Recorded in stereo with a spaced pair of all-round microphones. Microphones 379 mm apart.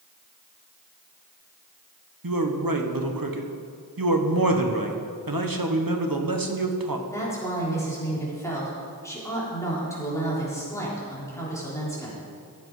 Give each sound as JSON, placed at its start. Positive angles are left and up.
{"t": 2.2, "sound": "a man speaking", "side_deg": -60, "distance_m": 1.2}
{"t": 7.1, "sound": "a woman speaking", "side_deg": 10, "distance_m": 3.5}